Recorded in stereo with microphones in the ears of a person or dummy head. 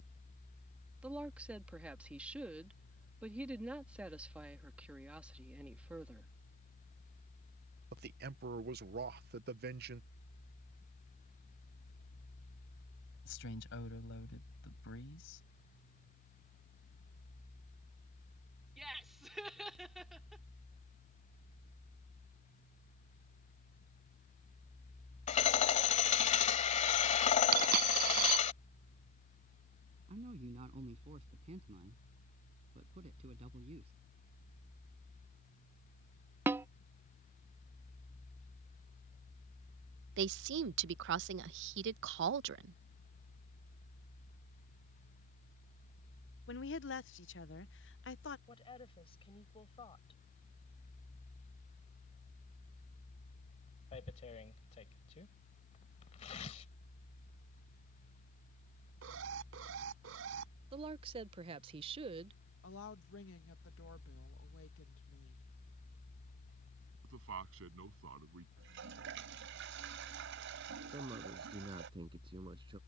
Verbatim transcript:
The lark said perhaps he should, but he did not satisfy her curiosity any further. But the emperor was wroth at the vengeance. A strange odor loaded the breeze. Yes! I know you not only forced the pantomime, but put it to a double use. They seemed to be crossing a heated cauldron. When we had left each other, I thought, what edifice can equal thought? Paper tearing, take two. The lark said perhaps he should. A loud ringing at the doorbell awakened me. The fox had no thought of re- Some mothers do not think it too much trouble.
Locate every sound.
1.0 s a woman speaking: 5° right (ahead or behind)
7.9 s a man speaking: 50° right (ahead or behind)
13.2 s a man speaking: 65° left (ahead or behind)
18.8 s laughter: centre (ahead or behind)
25.3 s hammering: 35° left (ahead or behind)
27.5 s a dropped coin: 60° right (ahead or behind)
30.1 s a man speaking: 35° right (ahead or behind)
36.5 s a snare drum: 15° right (ahead or behind)
40.2 s a woman speaking: 70° right (ahead or behind)
46.5 s a woman speaking: 55° left (ahead or behind)
48.5 s a woman speaking: 25° left (ahead or behind)
53.9 s tearing paper: 30° left (ahead or behind)
59.0 s an alarm: 70° right (ahead or behind)
60.7 s a woman speaking: 35° right (ahead or behind)
62.6 s a woman speaking: 65° left (ahead or behind)
67.0 s a man speaking: 85° right
68.6 s a toilet flushing: 65° right (ahead or behind)
70.9 s a man speaking: 25° right (ahead or behind)